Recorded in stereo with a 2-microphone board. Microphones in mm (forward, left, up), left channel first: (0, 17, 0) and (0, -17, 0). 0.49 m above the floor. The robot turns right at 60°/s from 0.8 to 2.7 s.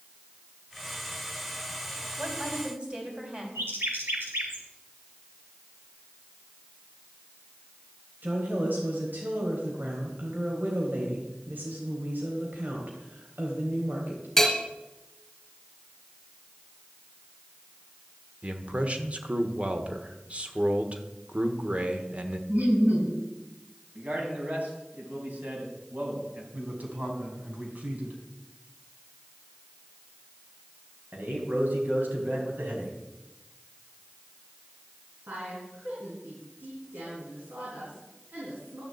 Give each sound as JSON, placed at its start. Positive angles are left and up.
{"t": 2.2, "sound": "a woman speaking", "azimuth_deg": -60, "distance_m": 4.0}
{"t": 3.5, "sound": "a bird", "side_deg": -80, "distance_m": 2.5}
{"t": 8.2, "sound": "a woman speaking", "side_deg": -65, "distance_m": 3.0}
{"t": 14.4, "sound": "a bell", "side_deg": 15, "distance_m": 3.0}
{"t": 18.4, "sound": "a man speaking", "side_deg": -40, "distance_m": 1.4}
{"t": 22.5, "sound": "laughter", "side_deg": -50, "distance_m": 4.5}
{"t": 23.9, "sound": "a man speaking", "side_deg": -45, "distance_m": 4.0}
{"t": 26.5, "sound": "a man speaking", "side_deg": -50, "distance_m": 4.0}
{"t": 31.1, "sound": "a man speaking", "side_deg": -60, "distance_m": 4.0}
{"t": 35.3, "sound": "a woman speaking", "side_deg": -75, "distance_m": 6.0}